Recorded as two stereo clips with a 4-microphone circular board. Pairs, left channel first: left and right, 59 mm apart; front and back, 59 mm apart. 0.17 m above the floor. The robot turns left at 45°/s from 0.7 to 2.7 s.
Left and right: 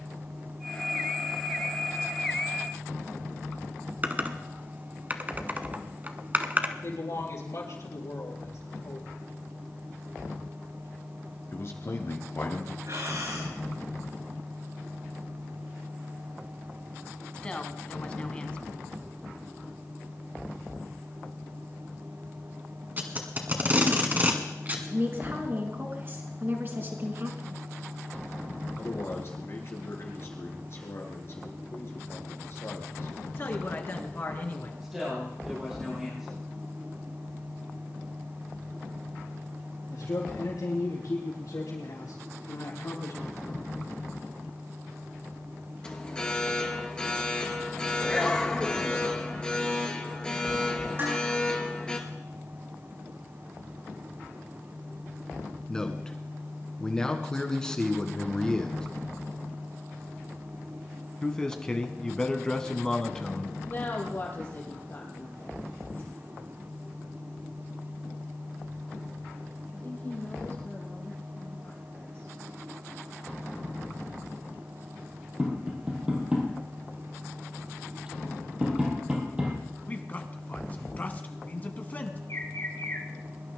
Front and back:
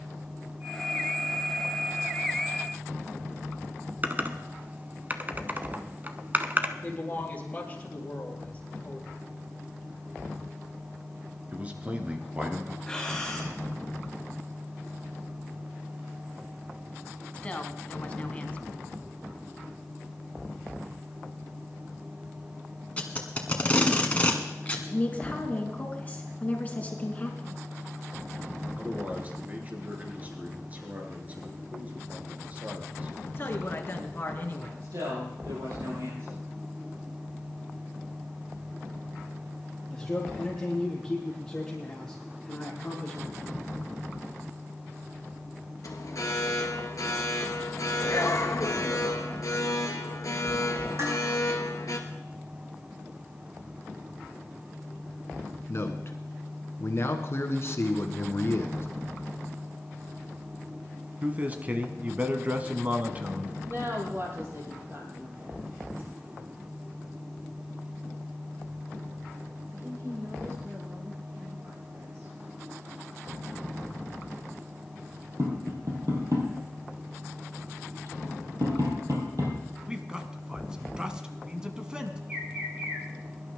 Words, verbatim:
They belong as much to the world as the Pope. It was plainly quite a... Still, there was no answer. It makes Holiday focus whenever such a thing happens. Otherwise, the nature of their industry and surroundings had imposed upon them silence. I'll tell you what I'd done to Bart anyway. Still, there was no answer. I strove to entertain you and keep you from searching the house, and I accomplished it. Note, we now clearly see what memory is. Truth is, Kitty, you better dress in monotone. Now what is it you've got? We've got to find some drastic means of defense.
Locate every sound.
4.0 s typing on a keyboard: 135° right, 0.8 m
6.8 s a woman speaking: 65° left, 4 m
11.5 s a man speaking: 120° left, 2 m
12.8 s breathing: 80° right, 6 m
17.3 s a woman speaking: 40° left, 1.3 m
23.0 s tape being pulled: 50° right, 1.7 m
24.9 s a woman speaking: 55° right, 2.5 m
28.8 s a man speaking: 125° left, 3 m
33.2 s a man speaking: 45° left, 2.5 m
34.8 s a woman speaking: 175° right, 5 m
39.9 s a man speaking: 80° left, 4 m
45.8 s an alarm: 15° left, 1.8 m
51.0 s dishes clattering: 140° right, 7.5 m
55.7 s a man speaking: 15° left, 1.6 m
61.2 s a man speaking: 155° left, 1.1 m
63.6 s a woman speaking: 140° left, 5 m
69.7 s a woman speaking: 145° left, 7 m
75.4 s tapping: 160° right, 3.5 m
79.9 s a man speaking: 120° left, 1.2 m
82.3 s a bird: 115° left, 4 m